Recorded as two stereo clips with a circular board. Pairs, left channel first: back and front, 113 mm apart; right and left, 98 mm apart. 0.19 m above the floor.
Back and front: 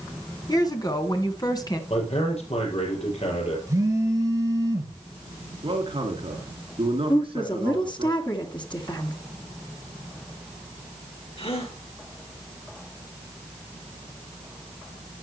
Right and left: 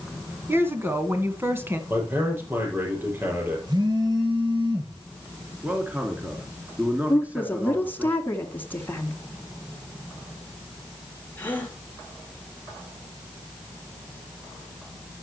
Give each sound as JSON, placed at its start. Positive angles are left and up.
{"t": 0.5, "sound": "a woman speaking", "azimuth_deg": 150, "distance_m": 1.7}
{"t": 1.9, "sound": "a man speaking", "azimuth_deg": 160, "distance_m": 5.5}
{"t": 3.7, "sound": "a phone buzzing", "azimuth_deg": 60, "distance_m": 3.0}
{"t": 5.6, "sound": "a man speaking", "azimuth_deg": 20, "distance_m": 2.5}
{"t": 7.1, "sound": "a woman speaking", "azimuth_deg": -150, "distance_m": 1.8}
{"t": 11.4, "sound": "a gasp", "azimuth_deg": -160, "distance_m": 3.0}